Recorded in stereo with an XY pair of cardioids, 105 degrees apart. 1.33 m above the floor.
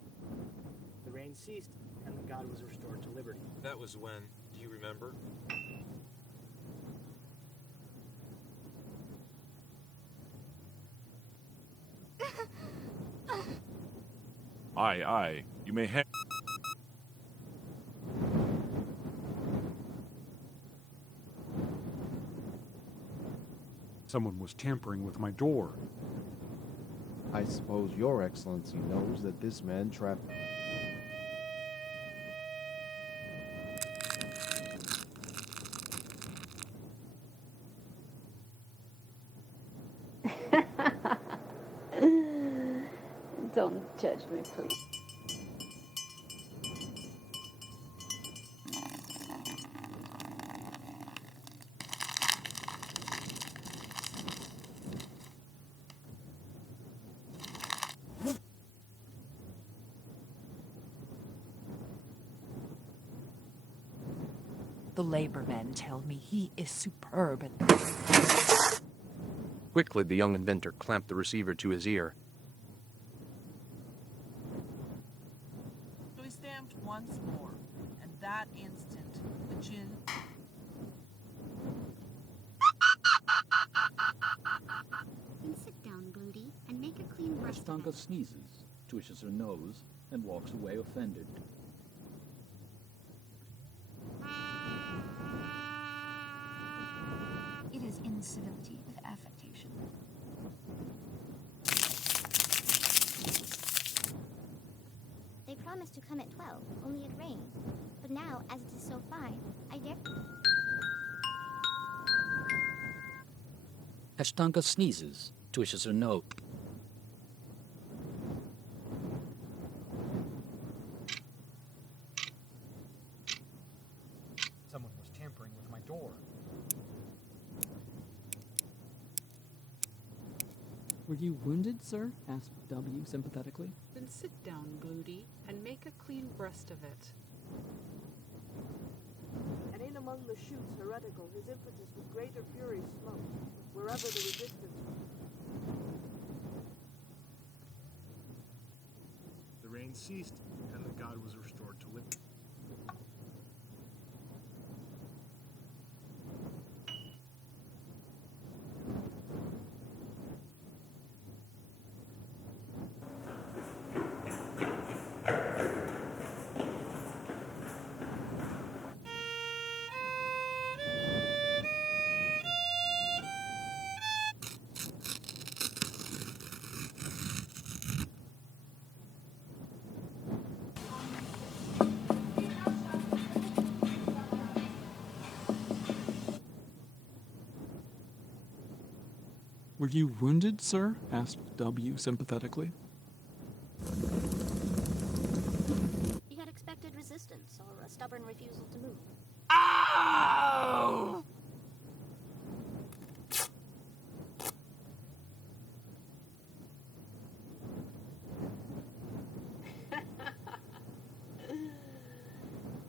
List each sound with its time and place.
1.1 s a man speaking: 10° right
3.6 s a man speaking: 45° left
5.5 s a piano: 55° right
12.2 s a gasp: 35° right
14.8 s a man speaking: 20° right
16.1 s an alarm clock: 20° left
24.1 s a man speaking: 20° left
27.3 s a man speaking: 65° left
30.3 s a trumpet: 35° right
33.8 s crushing: 70° right
40.2 s laughter: 5° right
44.4 s a bell: 25° left
48.6 s a splash: 15° right
51.8 s crumpling: 5° left
58.0 s a zipper: 25° left
65.0 s a woman speaking: straight ahead
67.6 s crushing: 40° right
69.8 s a man speaking: 15° right
76.2 s a woman speaking: 10° left
80.1 s a clap: 70° left
82.6 s a scream: 30° right
85.4 s a woman speaking: 60° right
87.5 s a man speaking: 60° right
94.2 s a trumpet: 55° right
97.7 s a woman speaking: 5° left
101.7 s crumpling: 60° left
105.5 s a woman speaking: 20° left
110.0 s a chime: 55° left
114.2 s a man speaking: 65° right
116.3 s snoring: 20° right
121.1 s ticking: 60° right
124.7 s a man speaking: 5° right
126.7 s scissors: 20° right
131.1 s a man speaking: 30° left
133.9 s a woman speaking: 45° right
139.7 s a woman speaking: 55° left
143.9 s a dropped coin: 35° left
149.6 s a man speaking: 15° left
152.1 s a clink: 55° left
156.9 s a piano: 55° right
163.0 s running footsteps: 25° left
169.1 s a violin: 45° right
174.4 s tearing paper: 45° right
180.8 s knocking: 50° left
189.8 s a man speaking: straight ahead
193.8 s a crack: straight ahead
196.3 s a woman speaking: 45° right
199.5 s a scream: 10° right
202.9 s tearing paper: 35° left
209.6 s laughter: 50° left